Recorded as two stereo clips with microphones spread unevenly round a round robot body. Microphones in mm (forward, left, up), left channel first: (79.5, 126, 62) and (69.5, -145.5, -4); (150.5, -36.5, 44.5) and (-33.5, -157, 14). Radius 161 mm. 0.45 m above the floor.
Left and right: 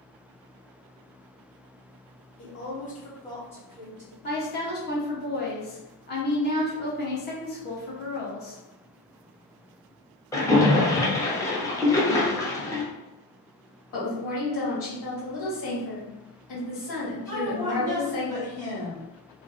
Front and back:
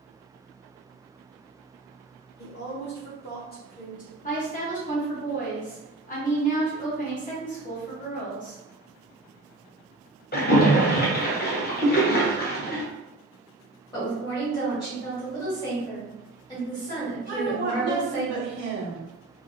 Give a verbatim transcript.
He almost forgot to print. I established one for boys. I mean now to open a second school for girls. But with morning dawn, she felt a little safer, and the sun appeared a marvelous sight. But him.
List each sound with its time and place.
2.4 s a woman speaking: 50° left, 1.1 m; by 4.1 s 20° right, 1.4 m
4.2 s a woman speaking: 50° left, 0.7 m
10.3 s a splash: straight ahead, 0.8 m
13.9 s a woman speaking: 105° left, 1.6 m
17.3 s a woman speaking: 145° right, 1.5 m